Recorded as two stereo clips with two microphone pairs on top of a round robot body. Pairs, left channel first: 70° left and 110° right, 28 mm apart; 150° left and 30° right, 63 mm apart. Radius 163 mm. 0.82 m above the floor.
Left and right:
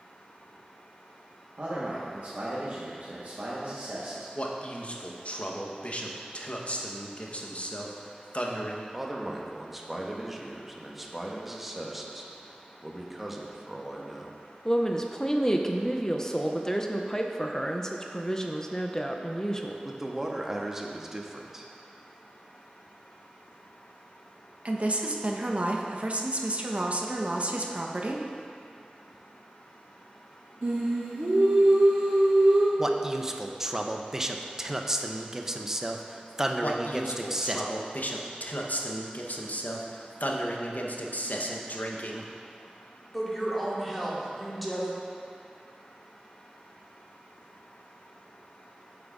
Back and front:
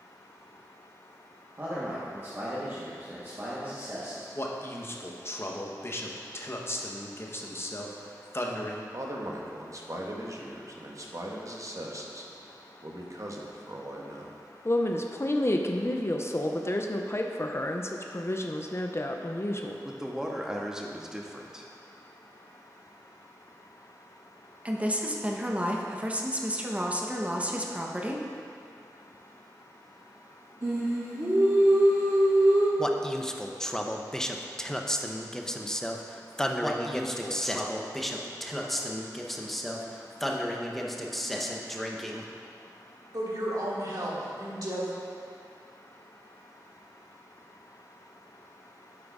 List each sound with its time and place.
1.6 s a man speaking: 85° right, 1.3 m
4.3 s a man speaking: 110° left, 1.0 m
8.9 s a man speaking: 35° right, 1.1 m
14.7 s a woman speaking: 145° left, 0.6 m
19.9 s a man speaking: 105° right, 1.0 m
24.6 s a woman speaking: 95° right, 1.0 m
30.6 s singing: 85° right, 0.8 m
32.8 s a man speaking: 140° right, 0.7 m
36.6 s a man speaking: 65° left, 0.9 m
43.1 s a woman speaking: 25° right, 1.9 m